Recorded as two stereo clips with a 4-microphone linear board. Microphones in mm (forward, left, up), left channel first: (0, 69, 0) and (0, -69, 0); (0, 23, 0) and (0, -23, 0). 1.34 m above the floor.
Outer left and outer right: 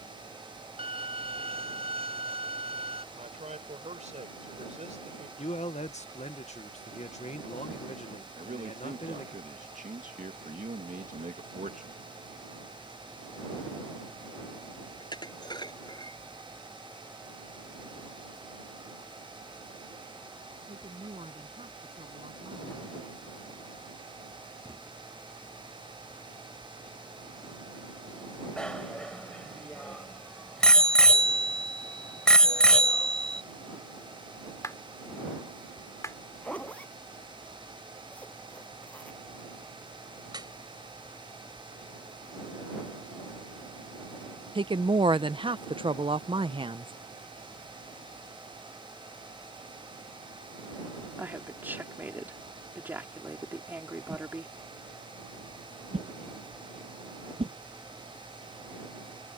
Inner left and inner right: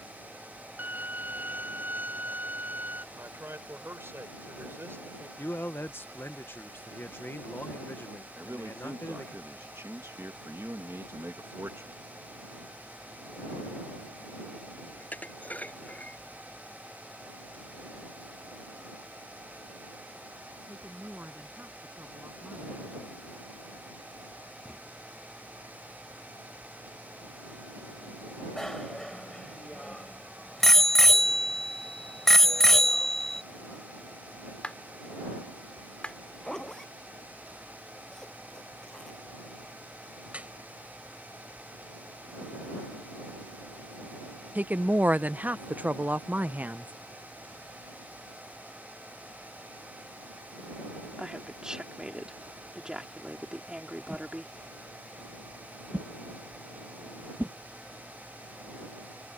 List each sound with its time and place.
0.8 s a violin: 45° right (ahead or behind)
3.1 s a man speaking: 65° right (ahead or behind)
5.4 s a man speaking: 60° left (ahead or behind)
8.4 s a man speaking: 85° right
15.0 s dishes clattering: 35° left (ahead or behind)
20.7 s a woman speaking: 55° right (ahead or behind)
24.6 s a thud: 25° right (ahead or behind)
28.6 s a bicycle bell: 5° left (ahead or behind)
34.6 s a clap: 25° left (ahead or behind)
36.4 s a zipper: 10° left (ahead or behind)
40.3 s dripping: 35° right (ahead or behind)
44.5 s a woman speaking: 40° right (ahead or behind)
51.2 s a woman speaking: 15° right (ahead or behind)
54.1 s a whoosh: 55° right (ahead or behind)